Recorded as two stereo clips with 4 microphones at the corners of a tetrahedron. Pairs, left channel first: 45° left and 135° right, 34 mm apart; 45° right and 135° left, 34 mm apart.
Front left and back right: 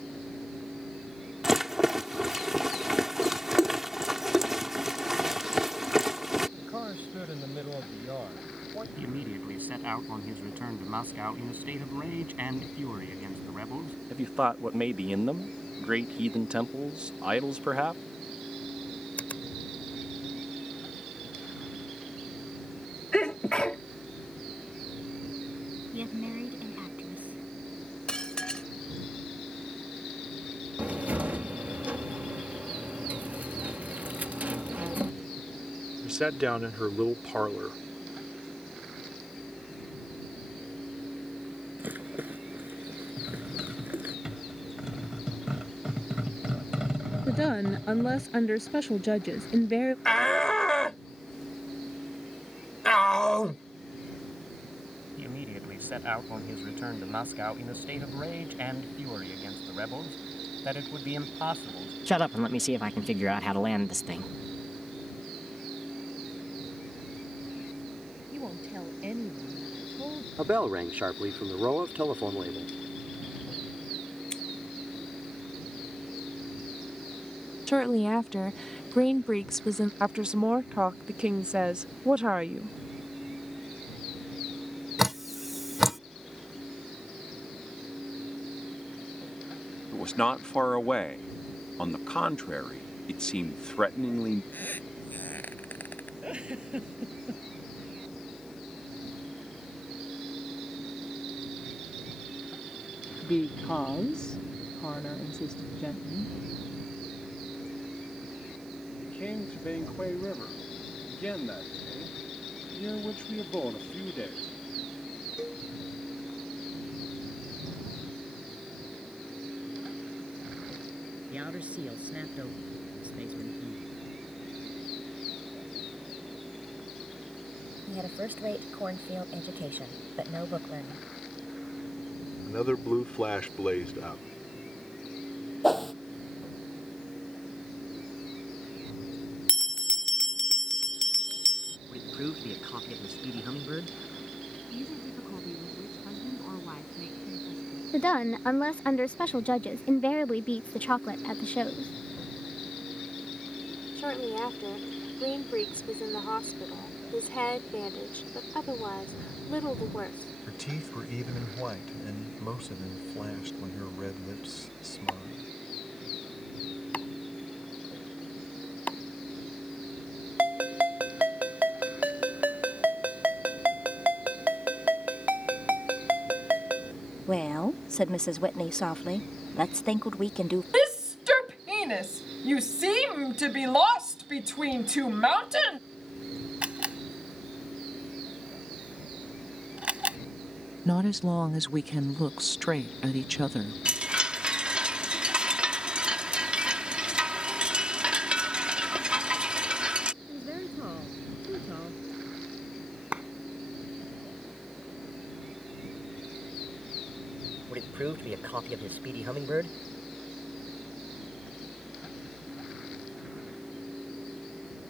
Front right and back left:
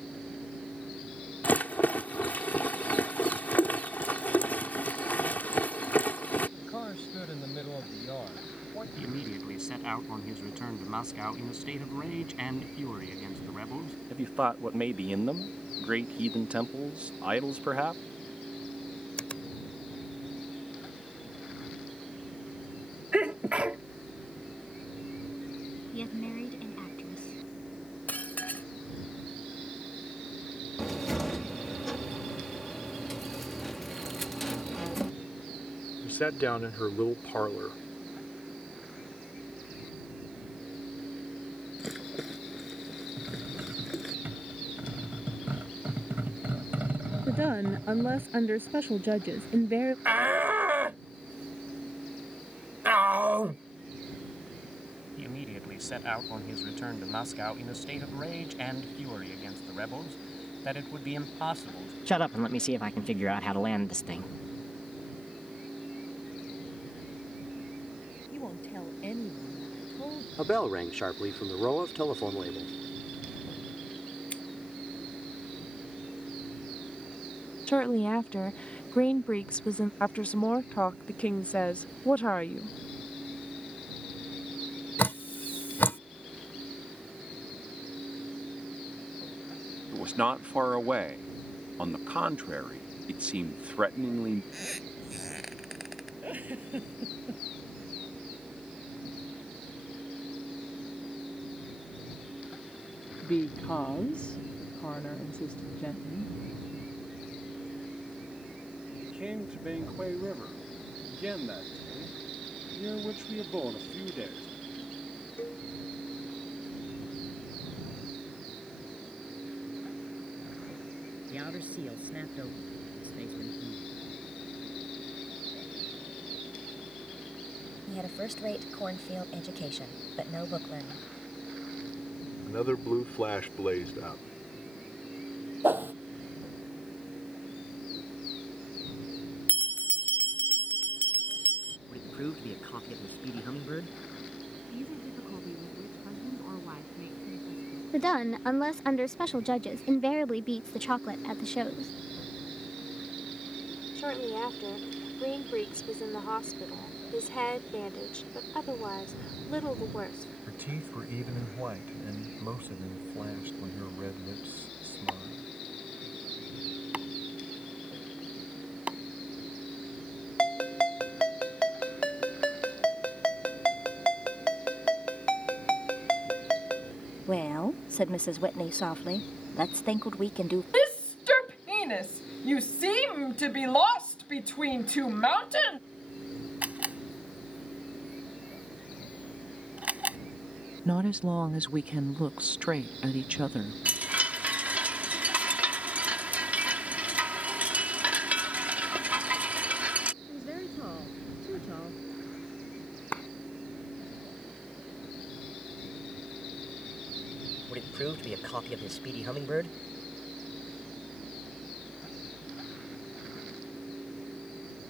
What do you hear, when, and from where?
1.4 s a rattle: 60° right
6.6 s a man speaking: 105° right
9.0 s a man speaking: 160° right
14.1 s a man speaking: 175° left
19.2 s a finger snap: 5° left
23.1 s a sneeze: 95° left
25.9 s a woman speaking: 100° right
28.1 s dishes clattering: 20° right
30.8 s a cupboard door: 130° right
36.0 s a man speaking: 70° right
41.8 s a rattle: 135° right
43.2 s cutlery clinking: 155° left
47.3 s a woman speaking: 135° left
50.0 s a shout: 115° left
55.2 s a man speaking: 145° right
62.1 s a man speaking: 40° right
68.3 s a woman speaking: 85° right
70.4 s a man speaking: 120° right
74.3 s scissors: 15° right
77.7 s a woman speaking: 25° right
80.0 s a woman speaking: 80° right
85.0 s dripping: 55° right
89.9 s a man speaking: 100° left
94.5 s a squeak: 50° left
96.2 s a giggle: 170° left
103.2 s a woman speaking: 10° right
109.0 s a man speaking: 80° left
115.4 s a cowbell: 70° right
121.3 s a man speaking: straight behind
127.9 s a woman speaking: 135° right
132.5 s a man speaking: 10° right
135.6 s a whoosh: 130° left
139.5 s a bell: 30° right
141.9 s a man speaking: 75° right
144.7 s a woman speaking: 115° left
147.9 s a woman speaking: 20° left
153.9 s a woman speaking: 5° left
160.5 s a man speaking: 130° left
165.1 s chopping: 85° left
170.4 s a ringtone: 105° right
177.3 s a woman speaking: 15° right
180.7 s a shout: 70° right
186.6 s a camera shutter: 175° left
190.8 s a woman speaking: 140° left
193.8 s a chime: 170° left
200.2 s a woman speaking: 165° right
203.1 s a clap: 90° right
207.7 s a man speaking: 145° right